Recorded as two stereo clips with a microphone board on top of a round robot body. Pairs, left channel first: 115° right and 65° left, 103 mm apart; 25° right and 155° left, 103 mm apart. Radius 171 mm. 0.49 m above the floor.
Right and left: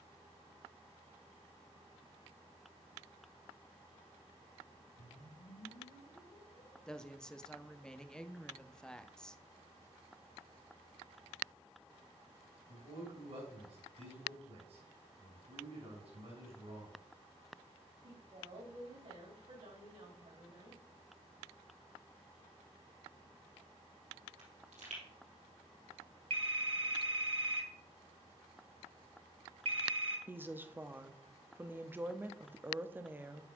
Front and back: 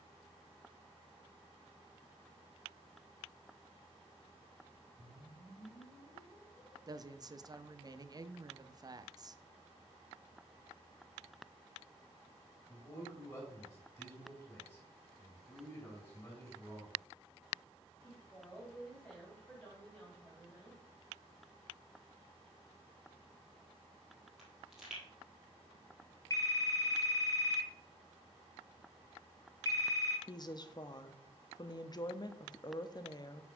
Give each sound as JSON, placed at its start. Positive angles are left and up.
{"t": 5.0, "sound": "a whoosh", "azimuth_deg": -110, "distance_m": 3.5}
{"t": 6.9, "sound": "a woman speaking", "azimuth_deg": 170, "distance_m": 0.8}
{"t": 12.7, "sound": "a man speaking", "azimuth_deg": 50, "distance_m": 4.0}
{"t": 18.0, "sound": "a woman speaking", "azimuth_deg": 55, "distance_m": 4.0}
{"t": 24.4, "sound": "a pop", "azimuth_deg": 70, "distance_m": 4.0}
{"t": 26.3, "sound": "a phone ringing", "azimuth_deg": 35, "distance_m": 1.2}
{"t": 30.3, "sound": "a woman speaking", "azimuth_deg": 5, "distance_m": 0.9}